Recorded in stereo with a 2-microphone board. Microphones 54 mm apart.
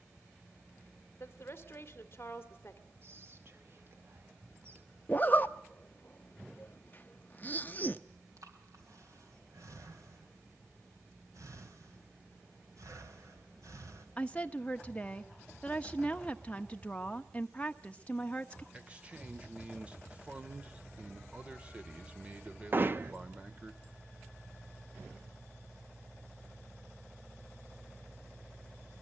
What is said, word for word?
Since the restoration of Charles the Second. I said to her today that I should now have time to draw and practice to my heart's content. Exchange means funds in other cities made available by bankers.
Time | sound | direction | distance
1.2 | a woman speaking | 45° left (ahead or behind) | 2.5 m
3.0 | whispering | 50° right (ahead or behind) | 0.9 m
5.1 | a zipper | 30° left (ahead or behind) | 0.8 m
8.4 | breathing | 70° right (ahead or behind) | 2.5 m
14.2 | a woman speaking | 25° left (ahead or behind) | 1.0 m
18.7 | a man speaking | 20° right (ahead or behind) | 2.0 m
22.7 | hammering | 40° right (ahead or behind) | 0.7 m